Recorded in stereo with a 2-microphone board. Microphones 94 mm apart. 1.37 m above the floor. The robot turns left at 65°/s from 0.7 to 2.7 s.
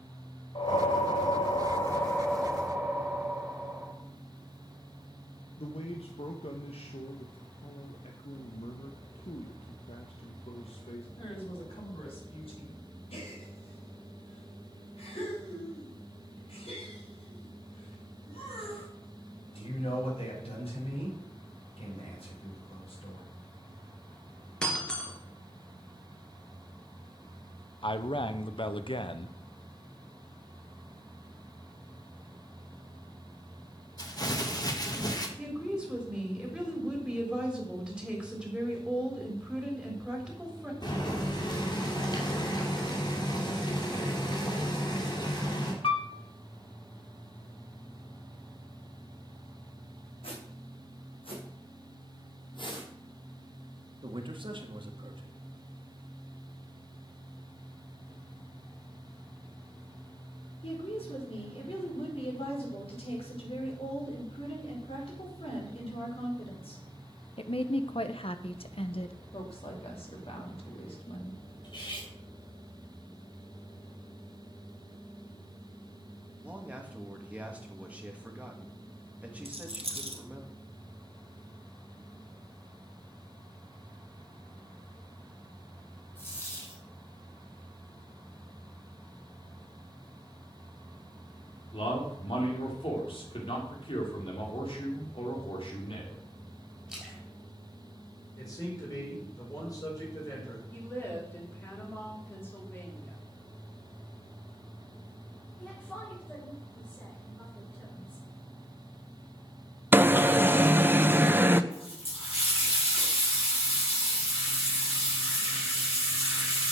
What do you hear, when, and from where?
0.6 s a whoosh: 110° left, 1.9 m; by 3.9 s 20° right, 1.9 m
5.6 s a man speaking: 75° left (ahead or behind), 1.1 m
11.2 s a woman speaking: 70° left (ahead or behind), 7.5 m
13.1 s a gasp: 80° left, 5 m
19.6 s a man speaking: 75° left (ahead or behind), 6 m
24.6 s breaking glass: 10° left (ahead or behind), 3 m
27.8 s a man speaking: 60° left (ahead or behind), 0.8 m
34.0 s crumpling: 40° left (ahead or behind), 1.5 m
35.4 s a woman speaking: 5° right (ahead or behind), 3.5 m
40.8 s boiling: 50° left (ahead or behind), 2.5 m
45.8 s a piano: 65° left (ahead or behind), 1.5 m
50.2 s footsteps: 70° left (ahead or behind), 5 m; by 52.9 s 55° left (ahead or behind), 3 m
54.0 s a man speaking: 60° right (ahead or behind), 1.5 m
60.6 s a woman speaking: 75° left (ahead or behind), 5 m
67.4 s a woman speaking: 70° left (ahead or behind), 1.0 m
69.3 s a woman speaking: 70° left (ahead or behind), 2.5 m
71.6 s cutlery clinking: 55° left (ahead or behind), 4 m
76.4 s a man speaking: 10° right (ahead or behind), 2 m
79.5 s a rattle: 80° right, 1.8 m
86.2 s a dropped coin: 25° left (ahead or behind), 5 m
91.7 s a man speaking: 65° left (ahead or behind), 3 m
96.9 s a splash: centre (ahead or behind), 4 m
98.3 s a man speaking: 40° left (ahead or behind), 5.5 m
100.7 s a woman speaking: 25° left (ahead or behind), 3.5 m
105.6 s a woman speaking: 15° left (ahead or behind), 4 m
109.9 s an alarm: 20° right (ahead or behind), 0.5 m
111.7 s a running tap: 80° left, 6.5 m